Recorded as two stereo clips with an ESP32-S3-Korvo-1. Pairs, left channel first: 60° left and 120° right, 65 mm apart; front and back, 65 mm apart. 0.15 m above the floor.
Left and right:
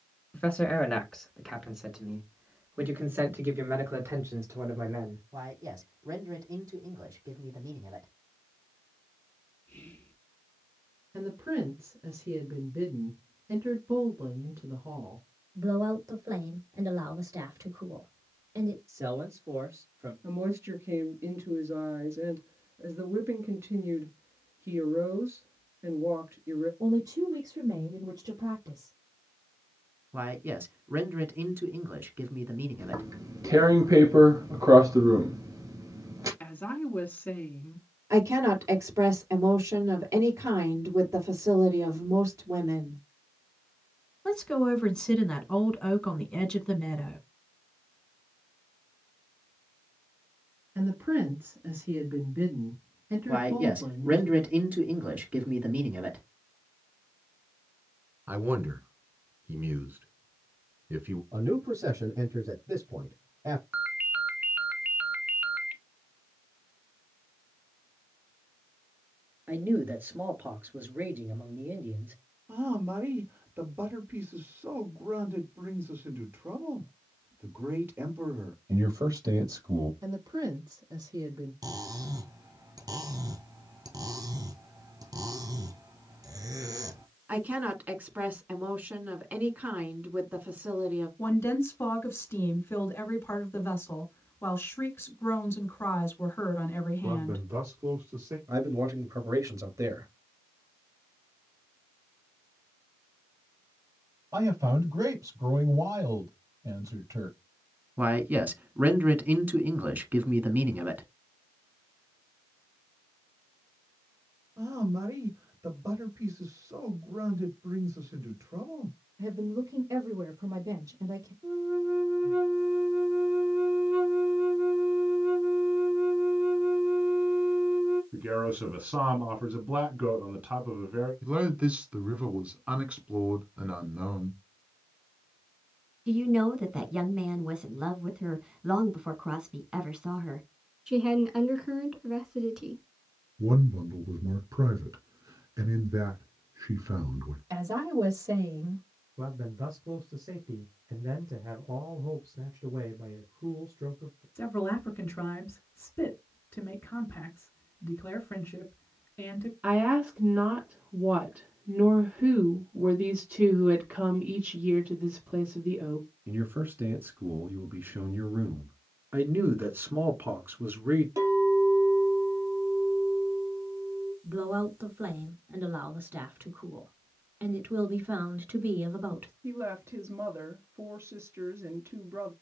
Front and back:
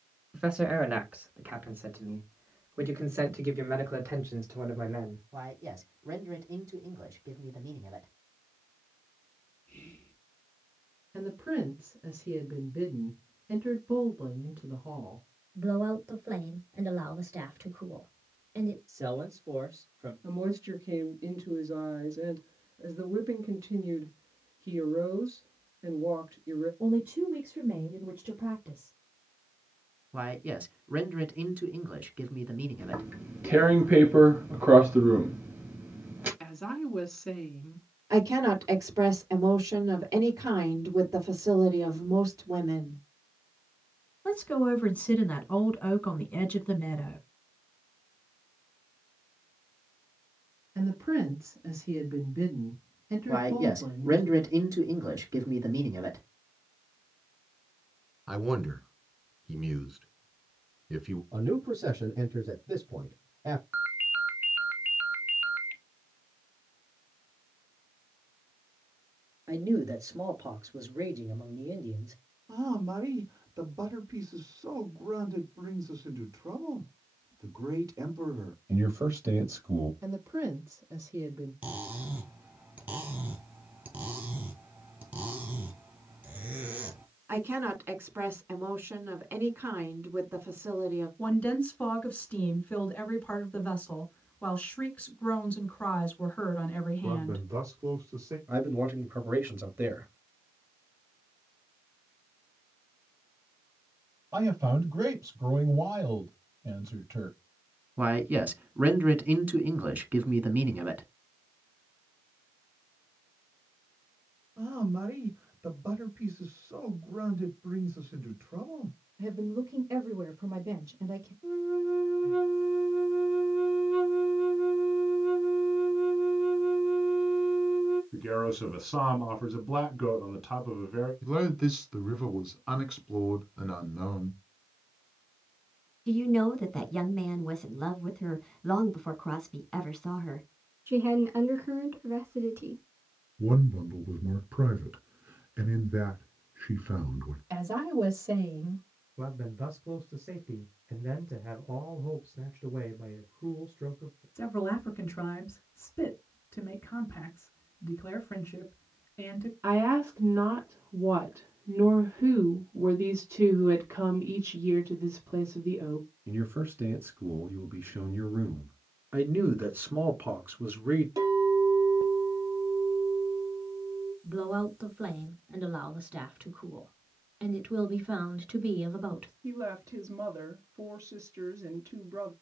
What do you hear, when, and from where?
0.3 s a man speaking: 110° left, 2 m; by 5.2 s 145° right, 3.5 m
5.3 s a man speaking: 140° right, 5 m
9.7 s whispering: 40° left, 1.5 m
11.1 s a woman speaking: 130° right, 1.9 m
15.6 s a woman speaking: 140° right, 3 m
18.9 s a man speaking: 155° right, 3 m
20.2 s a woman speaking: 160° right, 2.5 m
26.8 s a woman speaking: 125° right, 3.5 m
30.1 s a man speaking: 135° right, 1.3 m
32.8 s tearing paper: 125° right, 2.5 m
36.4 s a woman speaking: 80° left, 1.6 m
38.1 s a woman speaking: 150° right, 3.5 m
44.2 s a woman speaking: straight ahead, 1.3 m
50.8 s a woman speaking: 165° right, 2.5 m
53.3 s a man speaking: 175° right, 2.5 m
58.3 s a man speaking: 100° right, 1.2 m
61.3 s a man speaking: 155° right, 4.5 m
63.7 s a ringtone: 160° right, 1.0 m
69.5 s a man speaking: 175° right, 2.5 m
72.5 s a woman speaking: 170° right, 2.5 m
78.7 s a man speaking: 140° right, 3.5 m
80.0 s a woman speaking: 130° right, 4.5 m
81.6 s cutlery clinking: 120° right, 2 m
87.3 s a woman speaking: 165° right, 1.8 m
91.2 s a woman speaking: 55° left, 1.9 m
97.0 s a man speaking: 150° right, 2.5 m
98.5 s a man speaking: 130° right, 2.5 m
104.3 s a man speaking: 145° right, 4.5 m
108.0 s a man speaking: 150° right, 1.2 m
114.6 s a woman speaking: 135° right, 3 m
119.2 s a woman speaking: 145° right, 3 m
121.4 s a flute: 105° right, 0.9 m
128.1 s a man speaking: 100° right, 1.8 m
131.2 s a man speaking: 110° right, 1.1 m
136.1 s a woman speaking: 70° right, 1.4 m
140.9 s a woman speaking: 160° left, 2 m
143.4 s a man speaking: 120° right, 3 m
147.5 s a woman speaking: 140° right, 4 m
149.2 s a man speaking: 120° right, 3 m
154.3 s a woman speaking: 25° left, 1.6 m
159.6 s a woman speaking: 170° right, 2 m
166.3 s a man speaking: 155° right, 1.3 m
169.1 s a man speaking: 150° right, 1.7 m
171.2 s a clink: 155° right, 3.5 m
174.2 s a woman speaking: 130° right, 1.8 m
179.4 s a woman speaking: 160° right, 1.8 m